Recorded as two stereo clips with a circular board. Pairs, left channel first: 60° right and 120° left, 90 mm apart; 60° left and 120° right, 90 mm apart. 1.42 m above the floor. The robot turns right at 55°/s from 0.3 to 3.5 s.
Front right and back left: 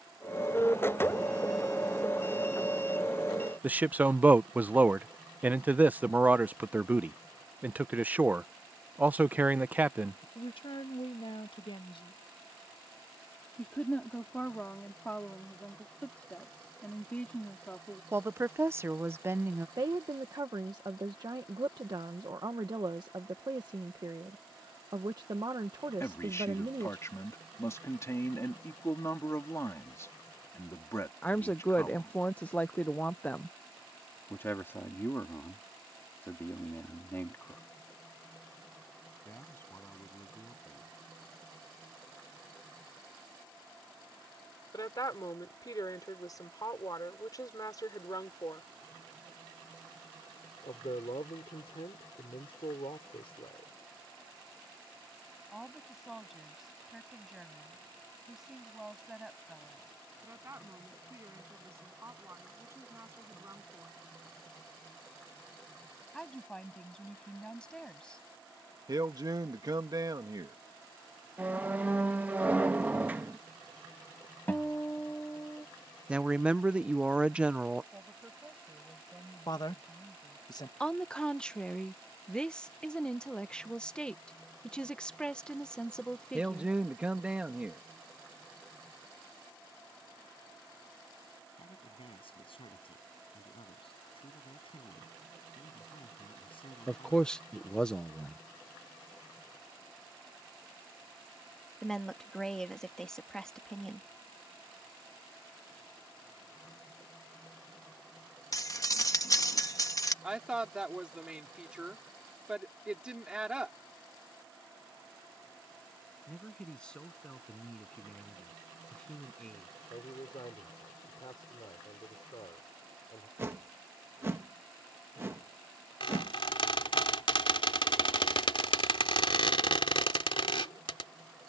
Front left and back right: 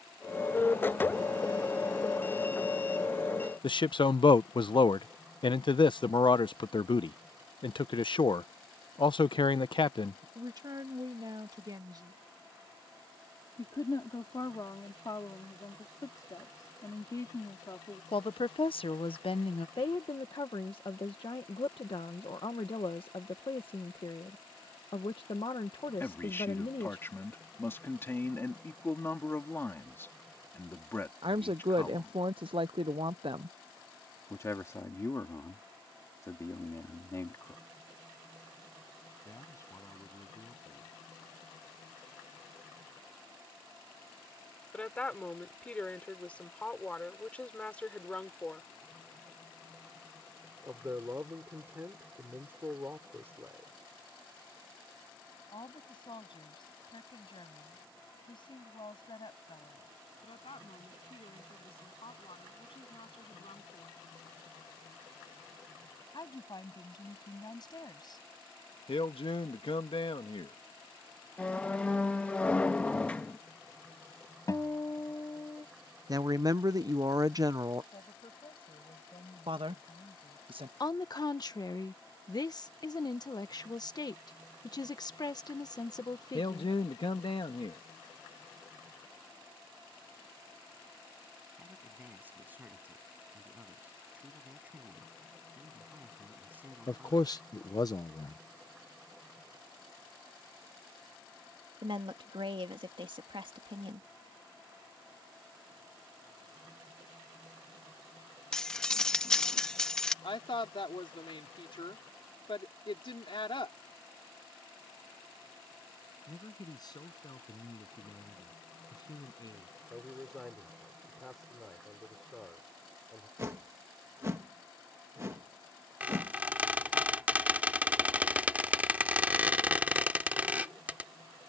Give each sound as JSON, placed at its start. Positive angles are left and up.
{"t": 3.6, "sound": "a man speaking", "azimuth_deg": 50}
{"t": 10.3, "sound": "a woman speaking", "azimuth_deg": -80}
{"t": 13.6, "sound": "a woman speaking", "azimuth_deg": 15}
{"t": 18.1, "sound": "a woman speaking", "azimuth_deg": 55}
{"t": 19.8, "sound": "a woman speaking", "azimuth_deg": 80}
{"t": 26.0, "sound": "a man speaking", "azimuth_deg": -5}
{"t": 31.2, "sound": "a woman speaking", "azimuth_deg": -135}
{"t": 34.3, "sound": "a man speaking", "azimuth_deg": 5}
{"t": 39.2, "sound": "a man speaking", "azimuth_deg": 5}
{"t": 44.7, "sound": "a woman speaking", "azimuth_deg": -15}
{"t": 50.6, "sound": "a man speaking", "azimuth_deg": -55}
{"t": 55.5, "sound": "a woman speaking", "azimuth_deg": 30}
{"t": 60.2, "sound": "a woman speaking", "azimuth_deg": 60}
{"t": 66.1, "sound": "a woman speaking", "azimuth_deg": 20}
{"t": 68.9, "sound": "a man speaking", "azimuth_deg": 75}
{"t": 71.4, "sound": "a squeak", "azimuth_deg": 105}
{"t": 74.5, "sound": "a guitar", "azimuth_deg": 10}
{"t": 76.1, "sound": "a woman speaking", "azimuth_deg": -165}
{"t": 77.9, "sound": "a woman speaking", "azimuth_deg": 50}
{"t": 79.5, "sound": "a man speaking", "azimuth_deg": -100}
{"t": 80.8, "sound": "a woman speaking", "azimuth_deg": 20}
{"t": 86.3, "sound": "a man speaking", "azimuth_deg": 40}
{"t": 91.6, "sound": "a man speaking", "azimuth_deg": -50}
{"t": 96.9, "sound": "a man speaking", "azimuth_deg": 20}
{"t": 101.8, "sound": "a woman speaking", "azimuth_deg": -145}
{"t": 108.5, "sound": "cutlery clinking", "azimuth_deg": -20}
{"t": 110.2, "sound": "a woman speaking", "azimuth_deg": 40}
{"t": 116.3, "sound": "a man speaking", "azimuth_deg": 20}
{"t": 119.9, "sound": "a man speaking", "azimuth_deg": -30}
{"t": 123.4, "sound": "a whoosh", "azimuth_deg": 180}
{"t": 126.0, "sound": "a squeak", "azimuth_deg": -45}